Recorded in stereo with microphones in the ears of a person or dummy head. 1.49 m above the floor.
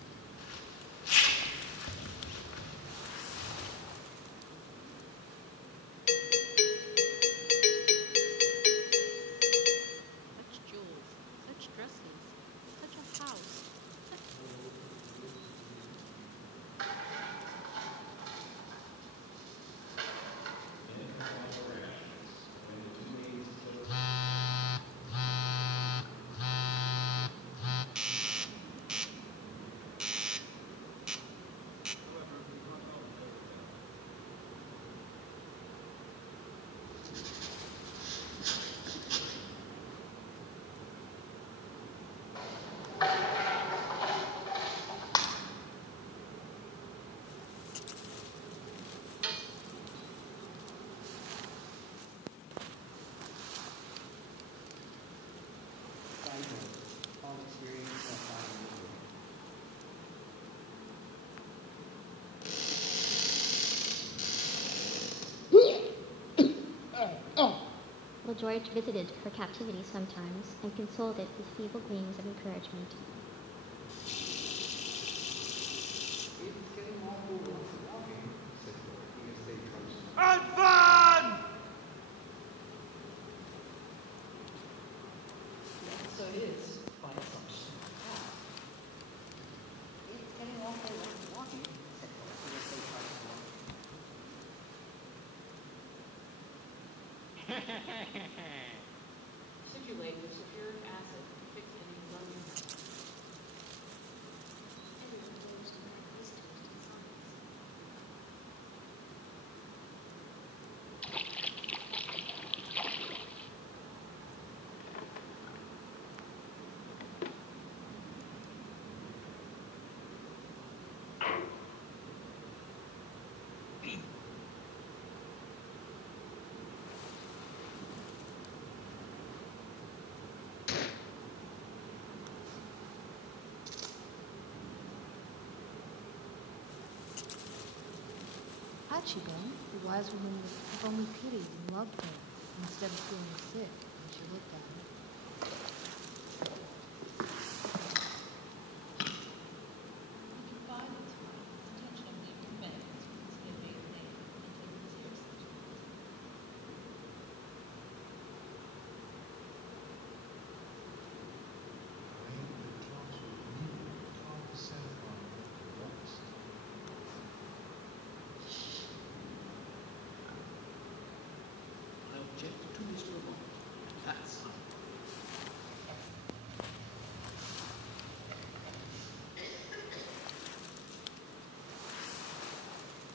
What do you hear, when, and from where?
0.4 s a zipper: 80° left, 3.5 m
6.1 s a doorbell: 45° left (ahead or behind), 1.2 m
10.4 s a woman speaking: 80° right, 1.0 m
14.3 s a man speaking: 70° left (ahead or behind), 8.5 m
16.8 s a rattle: 85° right, 6 m
20.8 s a man speaking: 85° left, 8 m
23.8 s a phone buzzing: 85° left, 0.8 m
27.9 s a doorbell: centre (ahead or behind), 0.8 m
32.0 s a man speaking: 85° right, 3.5 m
36.8 s writing: 80° right, 8.5 m
42.4 s a rattle: 20° left (ahead or behind), 6 m
45.1 s breaking glass: 20° left (ahead or behind), 4 m
49.2 s dishes clattering: 10° right (ahead or behind), 1.1 m
56.2 s a man speaking: 30° right (ahead or behind), 5 m
62.4 s crushing: 40° left (ahead or behind), 2.5 m
65.5 s a shout: 30° left (ahead or behind), 0.8 m
68.2 s a woman speaking: centre (ahead or behind), 0.8 m
73.9 s a running tap: 40° left (ahead or behind), 3 m
76.4 s a man speaking: 10° left (ahead or behind), 5.5 m
80.2 s a shout: 55° right (ahead or behind), 1.7 m
85.8 s a man speaking: 35° left (ahead or behind), 5 m
90.1 s a man speaking: 15° left (ahead or behind), 4.5 m
93.7 s a cupboard door: 65° left (ahead or behind), 0.6 m
97.4 s laughter: centre (ahead or behind), 0.7 m
99.6 s a woman speaking: 10° left (ahead or behind), 5.5 m
105.0 s a woman speaking: 75° left (ahead or behind), 4.5 m
111.0 s a splash: 10° left (ahead or behind), 1.3 m
114.8 s a drawer: 35° left (ahead or behind), 0.9 m
121.2 s a clunk: 45° left (ahead or behind), 0.5 m
123.8 s throat clearing: 35° left (ahead or behind), 0.7 m
130.7 s a gunshot: 55° left (ahead or behind), 0.6 m
133.7 s a dropped coin: 20° right (ahead or behind), 2.5 m
138.9 s a woman speaking: 80° right, 1.6 m
145.4 s footsteps: 65° right (ahead or behind), 5.5 m
147.9 s chewing: 45° left (ahead or behind), 1.8 m
150.3 s a woman speaking: 35° right (ahead or behind), 8 m
161.9 s a man speaking: 20° right (ahead or behind), 6.5 m
168.4 s tearing paper: 40° right (ahead or behind), 7.5 m
172.1 s a man speaking: 55° left (ahead or behind), 2.5 m
175.6 s writing: 30° right (ahead or behind), 3 m
179.4 s a cough: 70° left (ahead or behind), 8.5 m